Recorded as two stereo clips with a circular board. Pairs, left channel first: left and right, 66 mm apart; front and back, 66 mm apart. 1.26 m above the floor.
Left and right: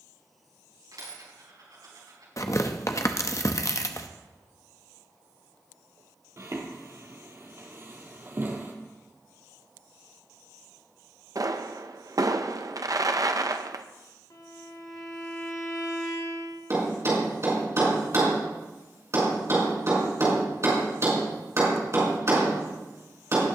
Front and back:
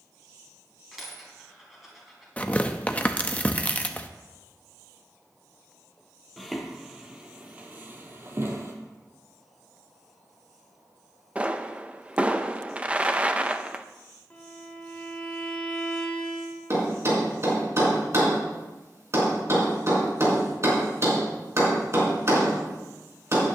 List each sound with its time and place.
0.9 s a dropped coin: 95° right, 4 m
2.4 s tearing paper: 65° left, 0.8 m
6.4 s footsteps: 90° right, 1.7 m; by 8.7 s 140° right, 2 m
11.3 s a pop: 110° right, 0.6 m
14.3 s a violin: 65° left, 1.7 m
16.7 s a thud: 135° right, 4.5 m